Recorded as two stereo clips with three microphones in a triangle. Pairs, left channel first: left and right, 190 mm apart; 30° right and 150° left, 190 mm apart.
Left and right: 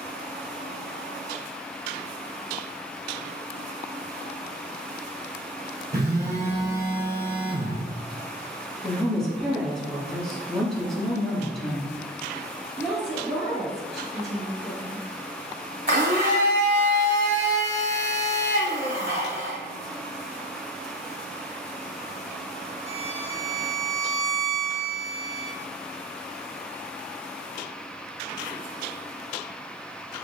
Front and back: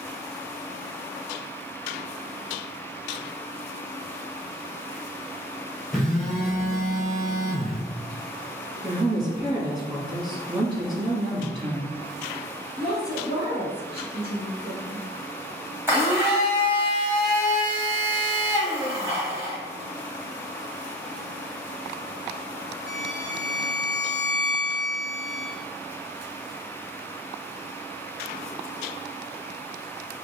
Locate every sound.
5.9 s a phone buzzing: 120° right, 1.5 m
8.8 s a woman speaking: 170° left, 1.1 m
12.8 s a woman speaking: straight behind, 1.4 m
15.9 s a blender: 135° right, 1.7 m
22.9 s a violin: straight ahead, 1.4 m